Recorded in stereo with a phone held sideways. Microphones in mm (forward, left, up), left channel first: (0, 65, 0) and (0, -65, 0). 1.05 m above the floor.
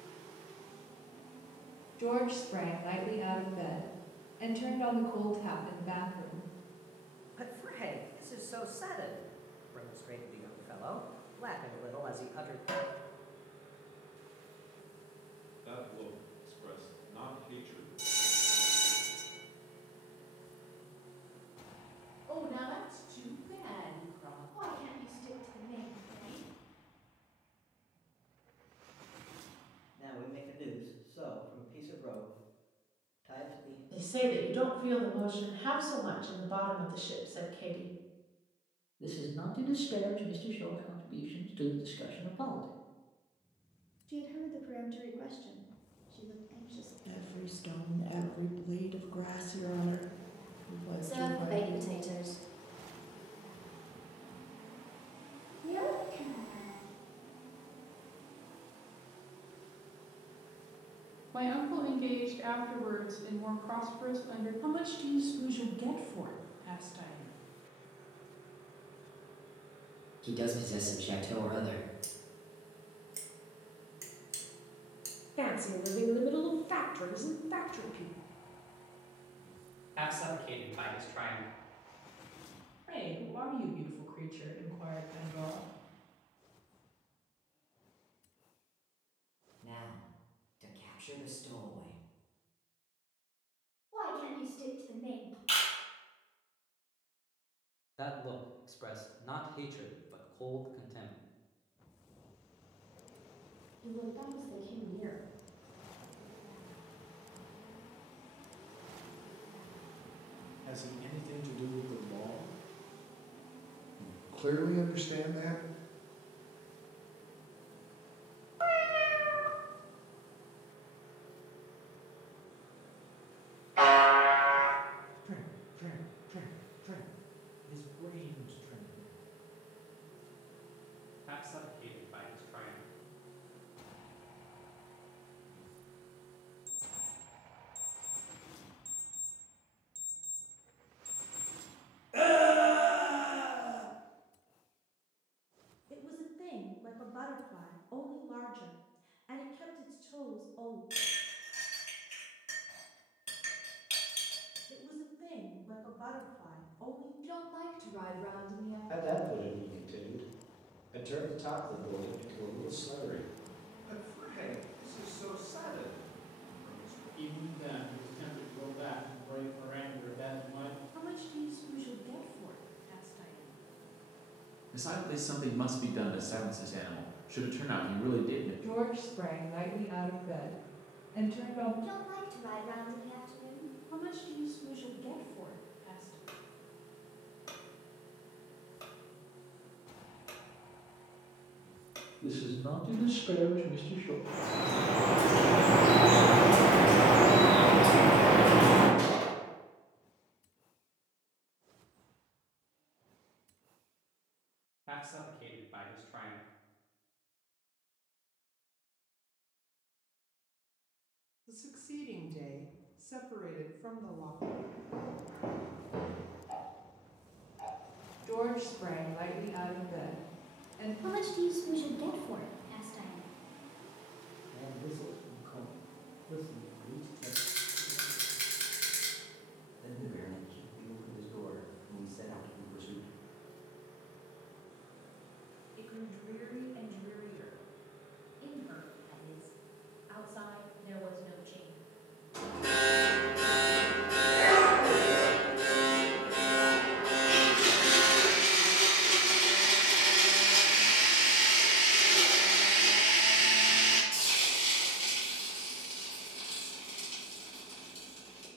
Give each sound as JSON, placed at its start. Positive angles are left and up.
{"t": 2.0, "sound": "a woman speaking", "side_deg": 85, "distance_m": 0.9}
{"t": 7.4, "sound": "a man speaking", "side_deg": -15, "distance_m": 0.5}
{"t": 12.7, "sound": "tapping", "side_deg": 75, "distance_m": 1.5}
{"t": 15.7, "sound": "a man speaking", "side_deg": -60, "distance_m": 1.1}
{"t": 18.0, "sound": "a bell", "side_deg": 35, "distance_m": 1.8}
{"t": 22.3, "sound": "a woman speaking", "side_deg": -20, "distance_m": 0.9}
{"t": 24.5, "sound": "a woman speaking", "side_deg": 70, "distance_m": 1.5}
{"t": 29.9, "sound": "a man speaking", "side_deg": 70, "distance_m": 1.3}
{"t": 33.9, "sound": "a woman speaking", "side_deg": -35, "distance_m": 1.5}
{"t": 39.0, "sound": "a man speaking", "side_deg": 45, "distance_m": 1.1}
{"t": 44.1, "sound": "a woman speaking", "side_deg": 5, "distance_m": 0.6}
{"t": 47.0, "sound": "a woman speaking", "side_deg": 50, "distance_m": 0.5}
{"t": 51.0, "sound": "a woman speaking", "side_deg": 0, "distance_m": 0.8}
{"t": 55.6, "sound": "a child speaking", "side_deg": -80, "distance_m": 1.1}
{"t": 61.3, "sound": "a woman speaking", "side_deg": -25, "distance_m": 0.8}
{"t": 64.6, "sound": "a woman speaking", "side_deg": -40, "distance_m": 0.8}
{"t": 70.2, "sound": "a man speaking", "side_deg": -35, "distance_m": 0.9}
{"t": 72.0, "sound": "scissors", "side_deg": -25, "distance_m": 0.9}
{"t": 75.4, "sound": "a woman speaking", "side_deg": 50, "distance_m": 0.6}
{"t": 80.0, "sound": "a man speaking", "side_deg": -80, "distance_m": 1.5}
{"t": 82.9, "sound": "a woman speaking", "side_deg": -75, "distance_m": 1.7}
{"t": 89.6, "sound": "a man speaking", "side_deg": 70, "distance_m": 1.0}
{"t": 93.9, "sound": "a woman speaking", "side_deg": 35, "distance_m": 1.7}
{"t": 95.5, "sound": "a camera shutter", "side_deg": 50, "distance_m": 1.1}
{"t": 98.0, "sound": "a man speaking", "side_deg": 30, "distance_m": 0.7}
{"t": 103.8, "sound": "a woman speaking", "side_deg": -30, "distance_m": 1.5}
{"t": 110.7, "sound": "a man speaking", "side_deg": -65, "distance_m": 0.6}
{"t": 114.0, "sound": "a man speaking", "side_deg": -45, "distance_m": 0.7}
{"t": 118.6, "sound": "a cat meowing", "side_deg": -45, "distance_m": 0.7}
{"t": 123.8, "sound": "a buzzer", "side_deg": -70, "distance_m": 0.9}
{"t": 125.2, "sound": "a man speaking", "side_deg": -50, "distance_m": 0.5}
{"t": 131.3, "sound": "a man speaking", "side_deg": -25, "distance_m": 0.6}
{"t": 136.7, "sound": "an alarm clock", "side_deg": -85, "distance_m": 1.6}
{"t": 142.1, "sound": "a shout", "side_deg": -55, "distance_m": 0.9}
{"t": 145.9, "sound": "a woman speaking", "side_deg": 5, "distance_m": 0.6}
{"t": 150.9, "sound": "a clink", "side_deg": 65, "distance_m": 1.0}
{"t": 154.7, "sound": "a woman speaking", "side_deg": -20, "distance_m": 1.3}
{"t": 157.2, "sound": "a woman speaking", "side_deg": 25, "distance_m": 0.7}
{"t": 158.9, "sound": "a man speaking", "side_deg": 30, "distance_m": 2.0}
{"t": 163.9, "sound": "a man speaking", "side_deg": -60, "distance_m": 1.0}
{"t": 167.2, "sound": "a man speaking", "side_deg": 55, "distance_m": 1.8}
{"t": 170.9, "sound": "a woman speaking", "side_deg": -15, "distance_m": 0.9}
{"t": 174.7, "sound": "a man speaking", "side_deg": -25, "distance_m": 0.7}
{"t": 178.6, "sound": "a woman speaking", "side_deg": 10, "distance_m": 0.7}
{"t": 181.8, "sound": "a woman speaking", "side_deg": 25, "distance_m": 1.3}
{"t": 183.9, "sound": "a woman speaking", "side_deg": 50, "distance_m": 1.9}
{"t": 186.3, "sound": "a clunk", "side_deg": 25, "distance_m": 0.9}
{"t": 192.2, "sound": "a man speaking", "side_deg": 50, "distance_m": 1.5}
{"t": 194.2, "sound": "dripping", "side_deg": 75, "distance_m": 1.5}
{"t": 199.0, "sound": "a gunshot", "side_deg": -30, "distance_m": 1.0}
{"t": 204.9, "sound": "a man speaking", "side_deg": -55, "distance_m": 0.7}
{"t": 211.5, "sound": "a woman speaking", "side_deg": -80, "distance_m": 1.0}
{"t": 214.4, "sound": "footsteps", "side_deg": -30, "distance_m": 1.2}
{"t": 216.5, "sound": "ticking", "side_deg": 40, "distance_m": 1.9}
{"t": 218.3, "sound": "a woman speaking", "side_deg": 25, "distance_m": 0.8}
{"t": 221.0, "sound": "a woman speaking", "side_deg": -30, "distance_m": 0.9}
{"t": 224.5, "sound": "a man speaking", "side_deg": -55, "distance_m": 0.8}
{"t": 227.2, "sound": "a rattle", "side_deg": -10, "distance_m": 0.8}
{"t": 229.8, "sound": "a man speaking", "side_deg": 35, "distance_m": 2.0}
{"t": 235.8, "sound": "a woman speaking", "side_deg": -20, "distance_m": 1.1}
{"t": 242.3, "sound": "an alarm", "side_deg": 25, "distance_m": 1.8}
{"t": 247.3, "sound": "a blender", "side_deg": 70, "distance_m": 1.3}
{"t": 254.1, "sound": "frying", "side_deg": 50, "distance_m": 1.9}